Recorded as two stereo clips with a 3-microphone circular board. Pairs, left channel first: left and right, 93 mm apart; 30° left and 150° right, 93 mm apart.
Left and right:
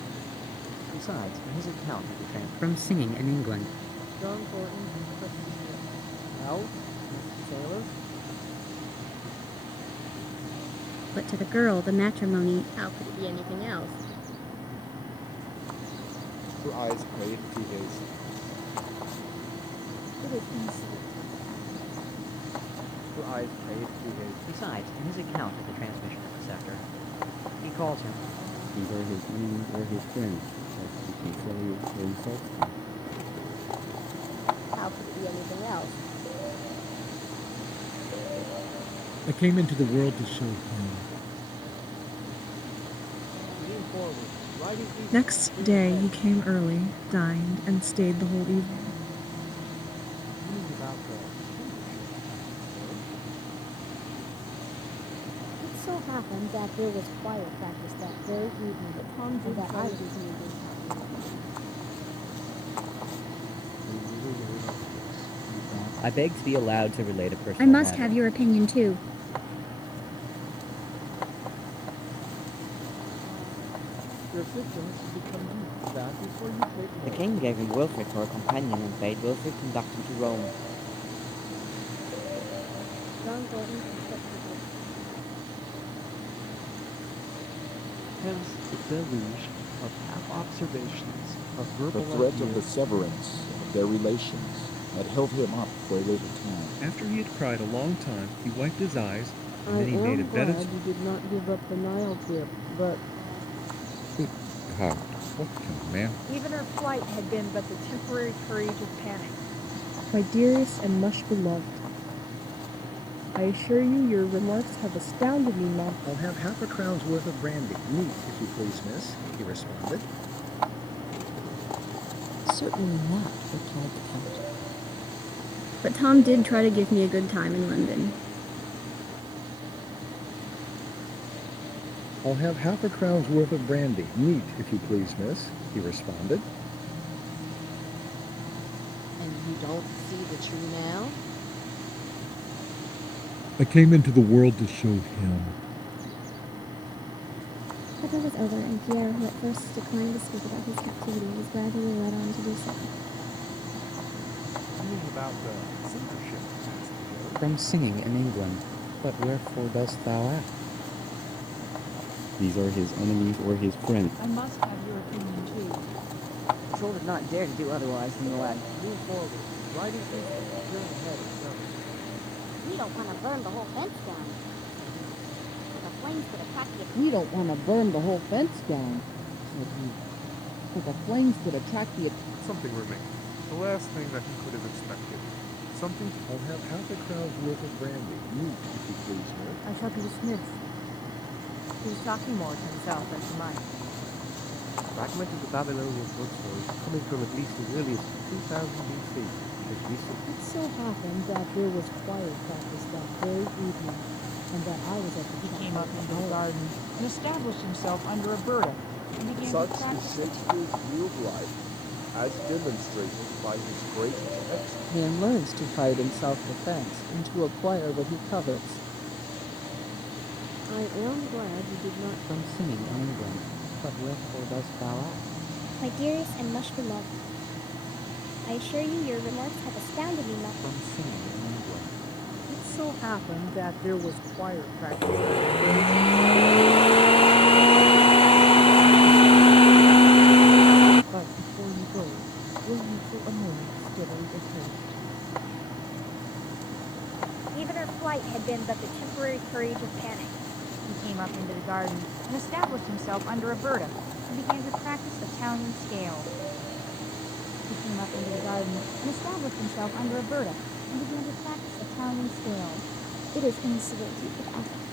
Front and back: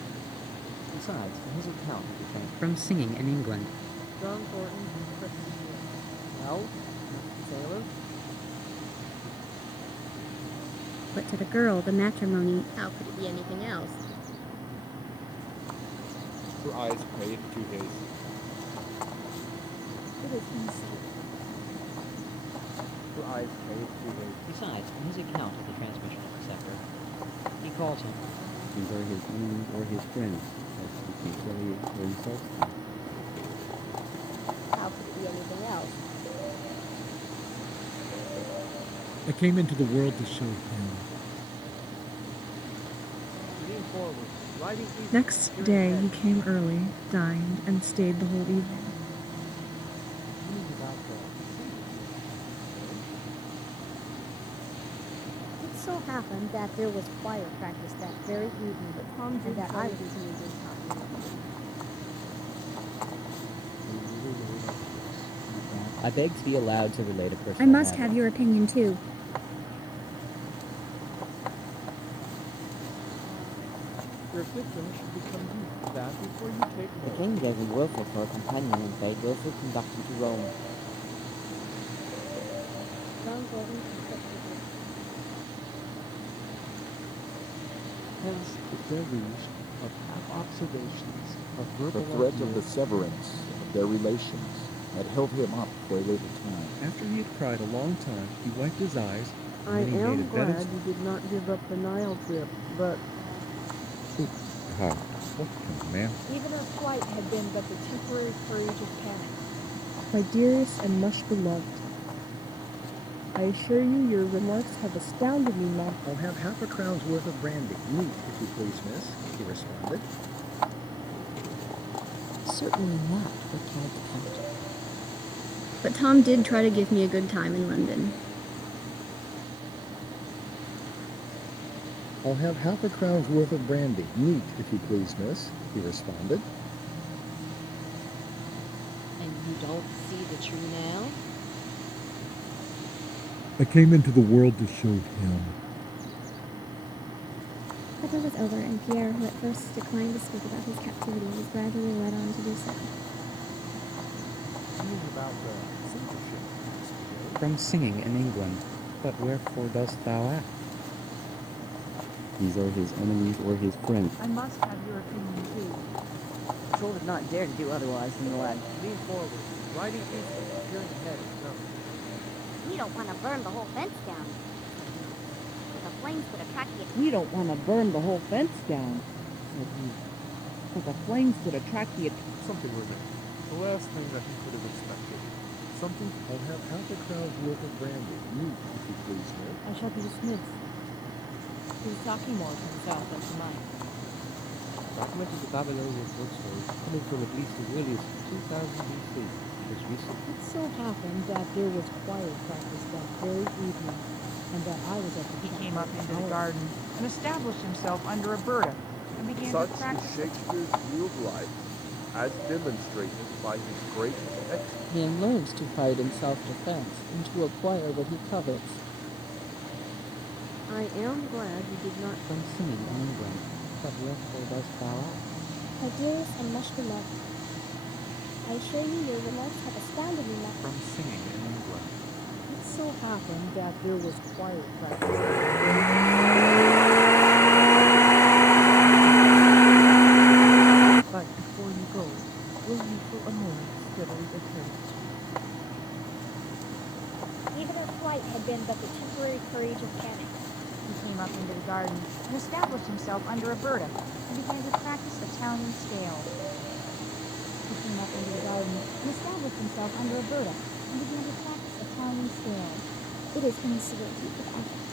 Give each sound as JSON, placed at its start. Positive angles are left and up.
{"t": 0.9, "sound": "a man speaking", "azimuth_deg": 55}
{"t": 2.6, "sound": "a man speaking", "azimuth_deg": 145}
{"t": 4.2, "sound": "a woman speaking", "azimuth_deg": -45}
{"t": 6.3, "sound": "a man speaking", "azimuth_deg": 65}
{"t": 11.2, "sound": "a woman speaking", "azimuth_deg": 20}
{"t": 12.8, "sound": "a woman speaking", "azimuth_deg": -50}
{"t": 16.6, "sound": "a man speaking", "azimuth_deg": 140}
{"t": 20.2, "sound": "a woman speaking", "azimuth_deg": 10}
{"t": 23.2, "sound": "a man speaking", "azimuth_deg": -25}
{"t": 24.5, "sound": "a man speaking", "azimuth_deg": 25}
{"t": 28.7, "sound": "a man speaking", "azimuth_deg": -40}
{"t": 34.8, "sound": "a woman speaking", "azimuth_deg": 55}
{"t": 39.3, "sound": "a man speaking", "azimuth_deg": 145}
{"t": 43.6, "sound": "a man speaking", "azimuth_deg": 95}
{"t": 45.1, "sound": "a woman speaking", "azimuth_deg": 165}
{"t": 50.4, "sound": "a man speaking", "azimuth_deg": 5}
{"t": 55.6, "sound": "a woman speaking", "azimuth_deg": -65}
{"t": 59.0, "sound": "a woman speaking", "azimuth_deg": 90}
{"t": 63.9, "sound": "a man speaking", "azimuth_deg": 50}
{"t": 66.0, "sound": "a man speaking", "azimuth_deg": 35}
{"t": 67.6, "sound": "a woman speaking", "azimuth_deg": 160}
{"t": 74.3, "sound": "a woman speaking", "azimuth_deg": -40}
{"t": 77.1, "sound": "a man speaking", "azimuth_deg": 10}
{"t": 83.2, "sound": "a woman speaking", "azimuth_deg": -15}
{"t": 88.2, "sound": "a man speaking", "azimuth_deg": -10}
{"t": 91.9, "sound": "a man speaking", "azimuth_deg": 70}
{"t": 96.8, "sound": "a man speaking", "azimuth_deg": -165}
{"t": 99.7, "sound": "a woman speaking", "azimuth_deg": 100}
{"t": 104.2, "sound": "a man speaking", "azimuth_deg": 0}
{"t": 106.3, "sound": "a woman speaking", "azimuth_deg": 15}
{"t": 110.1, "sound": "a woman speaking", "azimuth_deg": -125}
{"t": 116.0, "sound": "a man speaking", "azimuth_deg": 165}
{"t": 122.5, "sound": "a woman speaking", "azimuth_deg": 60}
{"t": 125.8, "sound": "a woman speaking", "azimuth_deg": -80}
{"t": 132.2, "sound": "a man speaking", "azimuth_deg": 25}
{"t": 139.2, "sound": "a woman speaking", "azimuth_deg": 45}
{"t": 143.6, "sound": "a man speaking", "azimuth_deg": -5}
{"t": 148.0, "sound": "a woman speaking", "azimuth_deg": -100}
{"t": 154.8, "sound": "a man speaking", "azimuth_deg": -5}
{"t": 157.4, "sound": "a man speaking", "azimuth_deg": -110}
{"t": 162.4, "sound": "a man speaking", "azimuth_deg": 160}
{"t": 164.2, "sound": "a woman speaking", "azimuth_deg": 95}
{"t": 166.7, "sound": "a man speaking", "azimuth_deg": -30}
{"t": 168.7, "sound": "a man speaking", "azimuth_deg": -55}
{"t": 172.6, "sound": "a woman speaking", "azimuth_deg": -55}
{"t": 176.9, "sound": "a woman speaking", "azimuth_deg": 90}
{"t": 182.3, "sound": "a man speaking", "azimuth_deg": 30}
{"t": 186.3, "sound": "a man speaking", "azimuth_deg": 35}
{"t": 189.7, "sound": "a woman speaking", "azimuth_deg": 35}
{"t": 195.0, "sound": "a man speaking", "azimuth_deg": 30}
{"t": 200.3, "sound": "a woman speaking", "azimuth_deg": 130}
{"t": 205.4, "sound": "a woman speaking", "azimuth_deg": 110}
{"t": 209.4, "sound": "a man speaking", "azimuth_deg": -75}
{"t": 214.9, "sound": "a woman speaking", "azimuth_deg": 40}
{"t": 220.7, "sound": "a woman speaking", "azimuth_deg": -60}
{"t": 222.3, "sound": "a man speaking", "azimuth_deg": 5}
{"t": 225.8, "sound": "a woman speaking", "azimuth_deg": 5}
{"t": 230.6, "sound": "a man speaking", "azimuth_deg": 115}
{"t": 232.5, "sound": "a woman speaking", "azimuth_deg": 20}
{"t": 234.9, "sound": "a blender", "azimuth_deg": 90}
{"t": 241.1, "sound": "a woman speaking", "azimuth_deg": -75}
{"t": 247.5, "sound": "a woman speaking", "azimuth_deg": 20}
{"t": 250.9, "sound": "a woman speaking", "azimuth_deg": -25}
{"t": 257.7, "sound": "a woman speaking", "azimuth_deg": 30}
{"t": 263.4, "sound": "a woman speaking", "azimuth_deg": 30}